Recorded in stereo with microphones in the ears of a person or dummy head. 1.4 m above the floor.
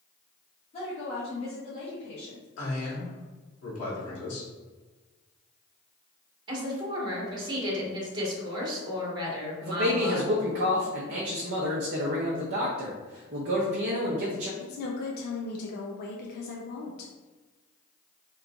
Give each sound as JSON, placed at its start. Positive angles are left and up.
{"t": 0.7, "sound": "a woman speaking", "side_deg": 35, "distance_m": 1.4}
{"t": 2.6, "sound": "a man speaking", "side_deg": 75, "distance_m": 1.4}
{"t": 6.5, "sound": "a woman speaking", "side_deg": -25, "distance_m": 1.4}
{"t": 9.6, "sound": "a man speaking", "side_deg": -50, "distance_m": 0.6}
{"t": 14.6, "sound": "a woman speaking", "side_deg": 55, "distance_m": 0.6}